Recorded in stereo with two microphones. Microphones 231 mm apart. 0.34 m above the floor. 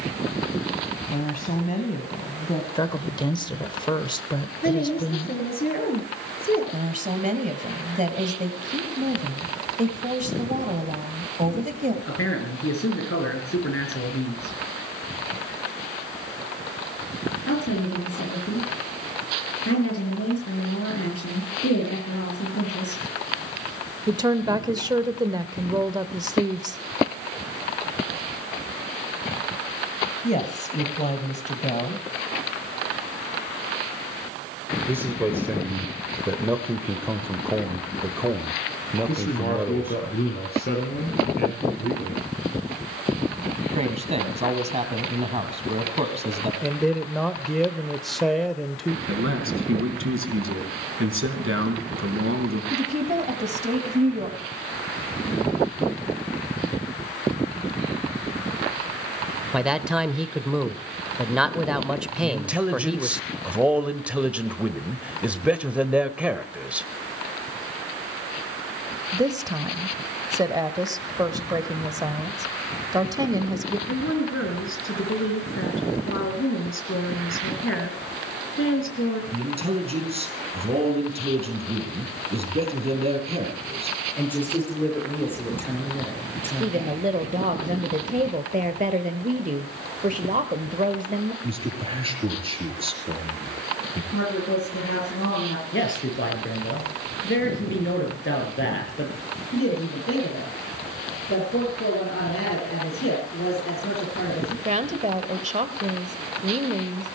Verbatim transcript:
There are so many of them. They'll struggle against it at first, but it is been... There are so many of them that as they keep moving, they force the water along over the gill. Apparently, he assumed the color of supernatural beings. I'll tell you what he said with you. I imagine beings from the lower action did, after all, some fishes. He turned back his shirt at the neck and rolled up his sleeves. Yes, replied Mister Bell. This is by saying that nothing can come from corn but corn. Nothing this from metals. Suddenly and completely. Strange things always happen in the house where a corpse is left. And did it not give, and it's sad and too... At last, he went to his easel and sat down with a long look. To the people at the state of New York. By that time he could move, but not without much pain. The intelligence for he was... of all intelligent women is better than their characters. This time, said Athos, first breaking the silence, D'Artagnan has given one grows to the belief that while women square in his hair, men square... The intelligence of all intelligent women is better than their characters. And just as deliberately as he would turn away. Even the little dogs under the table fare better than we do, for she often throws them... Mister Bashwood, she exclaimed. Margaret was perhaps wrong enough. Yes, replied Grenville. There can be no doubt of that, but he didn't even think of that. The fourth-floor automatic at his hip was as much a part of his... Roundabout are chalk rays, green rings,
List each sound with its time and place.
1.1 s a woman speaking: 40° left (ahead or behind), 1.8 m; by 2.6 s 25° left (ahead or behind), 2.5 m
2.8 s a woman speaking: 20° left (ahead or behind), 1.3 m
4.6 s a woman speaking: 40° left (ahead or behind), 5 m
6.7 s a woman speaking: 35° right (ahead or behind), 2 m
12.1 s a man speaking: 75° left (ahead or behind), 6 m
17.5 s a woman speaking: 75° left (ahead or behind), 7.5 m
24.1 s a woman speaking: 15° right (ahead or behind), 0.9 m
30.2 s a woman speaking: 30° left (ahead or behind), 2 m
34.9 s a man speaking: 10° right (ahead or behind), 1.4 m
39.1 s a man speaking: 45° left (ahead or behind), 3.5 m
43.8 s a man speaking: 30° right (ahead or behind), 2.5 m
46.6 s a man speaking: centre (ahead or behind), 0.8 m
49.1 s a man speaking: 65° right (ahead or behind), 4 m
52.7 s a woman speaking: 30° right (ahead or behind), 2.5 m
59.5 s a man speaking: 5° right (ahead or behind), 0.9 m
62.2 s a man speaking: 5° right (ahead or behind), 1.0 m
69.1 s a woman speaking: 15° right (ahead or behind), 1.5 m
73.9 s a woman speaking: 60° left (ahead or behind), 4 m
79.3 s a man speaking: 25° right (ahead or behind), 4.5 m
84.2 s a man speaking: 10° left (ahead or behind), 6.5 m
86.6 s a woman speaking: 35° right (ahead or behind), 1.2 m
91.4 s a man speaking: 25° right (ahead or behind), 5.5 m
94.1 s a woman speaking: 70° left (ahead or behind), 9.5 m
95.7 s a man speaking: 55° left (ahead or behind), 7 m
99.5 s a woman speaking: 70° left (ahead or behind), 9 m
104.7 s a woman speaking: 30° right (ahead or behind), 1.3 m